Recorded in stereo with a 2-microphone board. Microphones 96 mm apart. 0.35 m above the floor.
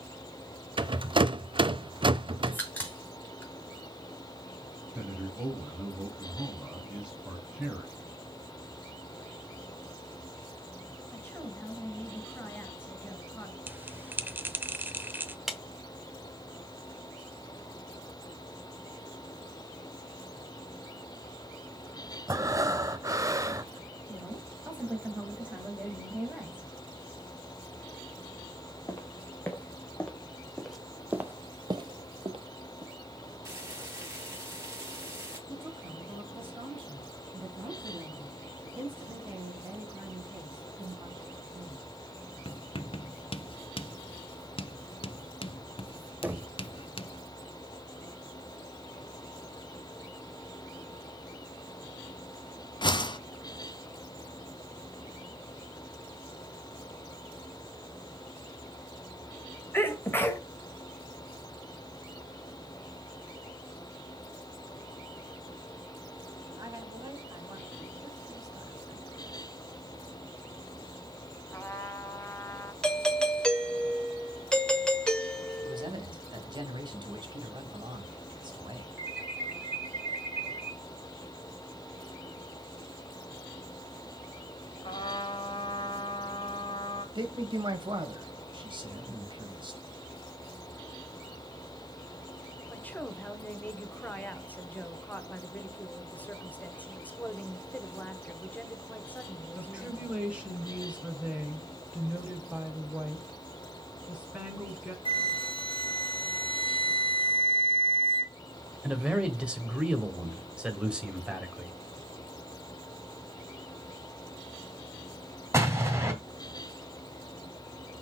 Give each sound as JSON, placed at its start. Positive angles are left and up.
{"t": 0.8, "sound": "a rattle", "side_deg": -55, "distance_m": 0.5}
{"t": 2.5, "sound": "a crack", "side_deg": 20, "distance_m": 3.0}
{"t": 5.0, "sound": "a man speaking", "side_deg": -10, "distance_m": 2.5}
{"t": 11.1, "sound": "a woman speaking", "side_deg": 20, "distance_m": 4.0}
{"t": 13.7, "sound": "a bell", "side_deg": -20, "distance_m": 0.7}
{"t": 15.5, "sound": "a clap", "side_deg": 0, "distance_m": 1.5}
{"t": 22.3, "sound": "breathing", "side_deg": -35, "distance_m": 0.6}
{"t": 24.1, "sound": "a woman speaking", "side_deg": -15, "distance_m": 2.0}
{"t": 28.9, "sound": "footsteps", "side_deg": 20, "distance_m": 2.0}
{"t": 33.5, "sound": "frying", "side_deg": -30, "distance_m": 3.5}
{"t": 35.5, "sound": "a woman speaking", "side_deg": -25, "distance_m": 2.5}
{"t": 42.5, "sound": "writing", "side_deg": 70, "distance_m": 0.8}
{"t": 46.2, "sound": "knocking", "side_deg": -15, "distance_m": 1.0}
{"t": 52.8, "sound": "a whoosh", "side_deg": 50, "distance_m": 0.5}
{"t": 59.7, "sound": "a sneeze", "side_deg": 25, "distance_m": 1.9}
{"t": 66.6, "sound": "a woman speaking", "side_deg": -35, "distance_m": 3.5}
{"t": 71.5, "sound": "a trumpet", "side_deg": 25, "distance_m": 0.9}
{"t": 72.8, "sound": "a doorbell", "side_deg": 10, "distance_m": 1.5}
{"t": 75.6, "sound": "a man speaking", "side_deg": -50, "distance_m": 2.0}
{"t": 79.0, "sound": "an alarm", "side_deg": -15, "distance_m": 3.5}
{"t": 84.8, "sound": "a trumpet", "side_deg": 65, "distance_m": 1.6}
{"t": 87.2, "sound": "a man speaking", "side_deg": -55, "distance_m": 1.9}
{"t": 92.7, "sound": "a woman speaking", "side_deg": 20, "distance_m": 1.1}
{"t": 99.5, "sound": "a woman speaking", "side_deg": -15, "distance_m": 4.0}
{"t": 105.0, "sound": "a flute", "side_deg": 60, "distance_m": 1.2}
{"t": 108.8, "sound": "a man speaking", "side_deg": -10, "distance_m": 2.0}
{"t": 115.5, "sound": "an explosion", "side_deg": -30, "distance_m": 2.0}